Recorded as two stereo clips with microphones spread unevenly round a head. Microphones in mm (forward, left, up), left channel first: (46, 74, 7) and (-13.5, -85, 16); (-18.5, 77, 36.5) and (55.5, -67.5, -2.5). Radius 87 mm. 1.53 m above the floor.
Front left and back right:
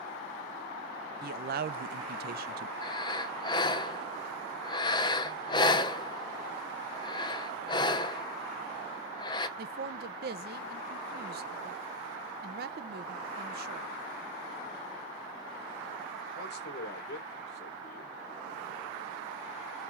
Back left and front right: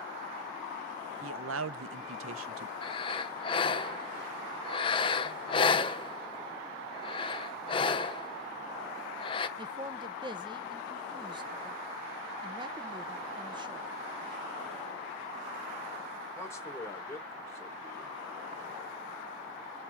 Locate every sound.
1.2 s a man speaking: 80° right, 0.7 m
2.8 s breathing: 125° left, 0.6 m
9.6 s a man speaking: 135° right, 0.7 m
16.4 s a man speaking: 40° left, 2.5 m